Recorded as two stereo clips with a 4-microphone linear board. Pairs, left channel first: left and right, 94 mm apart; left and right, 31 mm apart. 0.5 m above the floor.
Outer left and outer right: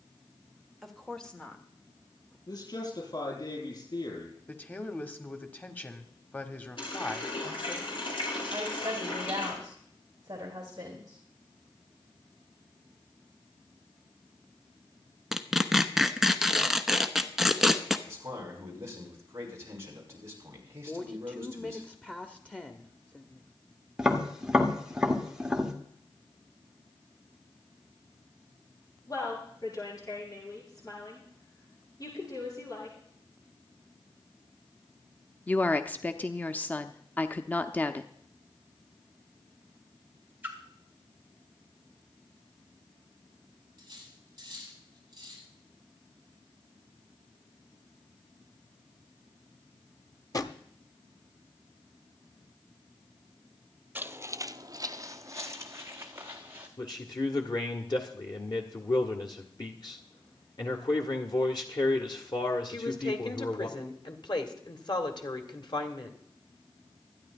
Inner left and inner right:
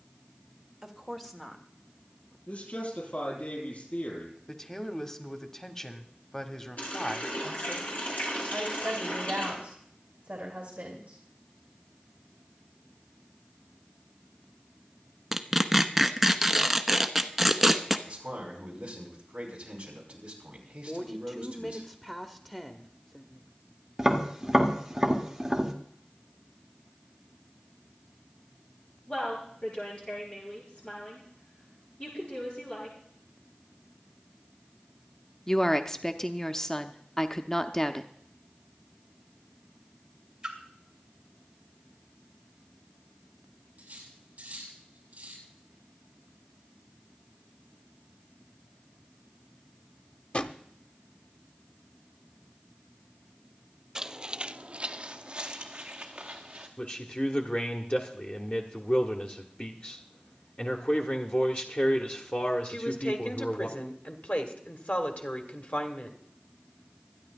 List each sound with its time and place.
0.8 s a woman speaking: centre (ahead or behind), 1.8 m; by 2.4 s 35° left (ahead or behind), 1.7 m
2.5 s a man speaking: 50° left (ahead or behind), 7 m
4.5 s a man speaking: 15° left (ahead or behind), 1.4 m
6.8 s a running tap: 65° left (ahead or behind), 9.5 m
8.5 s a woman speaking: 45° right (ahead or behind), 3 m
15.3 s tearing paper: 5° right (ahead or behind), 0.8 m
18.1 s a man speaking: 30° right (ahead or behind), 5 m
20.9 s a woman speaking: 10° left (ahead or behind), 1.1 m
24.0 s tapping: 10° right (ahead or behind), 1.7 m
29.1 s a woman speaking: 40° left (ahead or behind), 8.5 m
35.5 s a woman speaking: 15° left (ahead or behind), 0.7 m
40.4 s a splash: 20° right (ahead or behind), 3 m
43.8 s cutlery clinking: 45° right (ahead or behind), 8 m
50.3 s a drawer: 40° left (ahead or behind), 0.8 m
54.0 s footsteps: 15° right (ahead or behind), 0.7 m; by 56.7 s 25° right (ahead or behind), 2 m
56.8 s a man speaking: 50° left (ahead or behind), 1.5 m
62.7 s a woman speaking: 55° left (ahead or behind), 1.9 m